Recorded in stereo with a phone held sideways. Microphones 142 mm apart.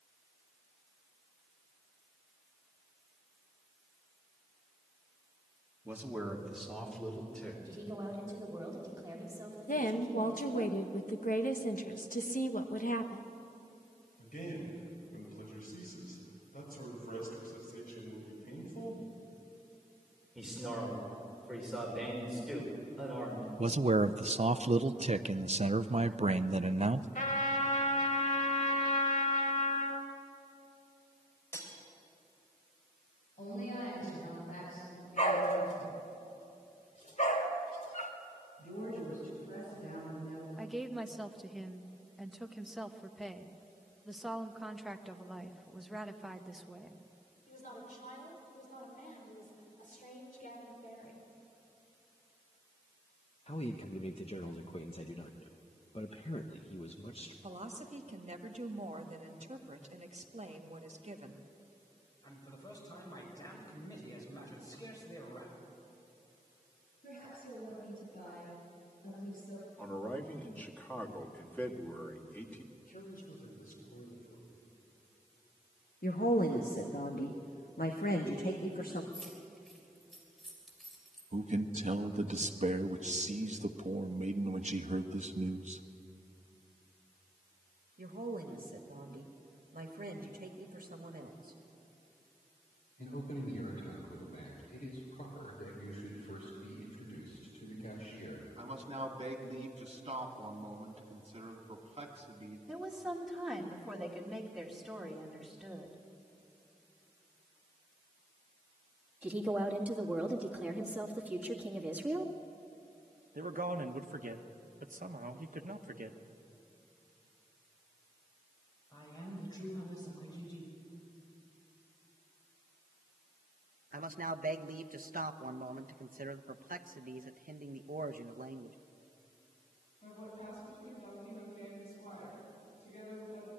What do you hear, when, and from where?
5.8 s a man speaking: 15° right (ahead or behind), 2.0 m; by 7.5 s 10° left (ahead or behind), 4 m
7.7 s a woman speaking: 20° right (ahead or behind), 3.5 m
9.7 s a woman speaking: 70° left (ahead or behind), 1.3 m
14.2 s a man speaking: 75° left (ahead or behind), 6 m
20.4 s a man speaking: 5° right (ahead or behind), 3.5 m
23.6 s a man speaking: 50° right (ahead or behind), 0.6 m
27.1 s a trumpet: 60° left (ahead or behind), 2 m
31.5 s cutlery clinking: 20° left (ahead or behind), 3.5 m
33.4 s a woman speaking: 70° left (ahead or behind), 6 m
35.2 s a dog barking: 55° left (ahead or behind), 1.7 m
38.6 s a woman speaking: 65° left (ahead or behind), 8 m
40.6 s a woman speaking: 5° right (ahead or behind), 1.1 m
47.5 s a woman speaking: 65° left (ahead or behind), 4.5 m
53.5 s a man speaking: 45° left (ahead or behind), 0.9 m
57.4 s a woman speaking: 50° right (ahead or behind), 1.6 m
62.2 s a man speaking: 25° left (ahead or behind), 5 m
67.0 s a woman speaking: 85° left, 9.5 m
69.8 s a man speaking: 10° left (ahead or behind), 1.8 m
72.7 s a man speaking: 80° left, 5 m
76.0 s a woman speaking: 80° left, 1.2 m
79.1 s keys jangling: centre (ahead or behind), 3.5 m
81.3 s a man speaking: 50° right (ahead or behind), 1.1 m
88.0 s a woman speaking: 80° right, 1.4 m
93.0 s a man speaking: 90° left, 3.5 m
98.6 s a man speaking: 40° right (ahead or behind), 2.5 m
102.7 s a woman speaking: 5° right (ahead or behind), 2 m
109.2 s a woman speaking: 10° right (ahead or behind), 1.9 m
113.3 s a man speaking: 70° right (ahead or behind), 1.1 m
118.9 s a woman speaking: 30° left (ahead or behind), 6 m
123.9 s a man speaking: 70° right (ahead or behind), 0.8 m
130.0 s a woman speaking: 50° left (ahead or behind), 8 m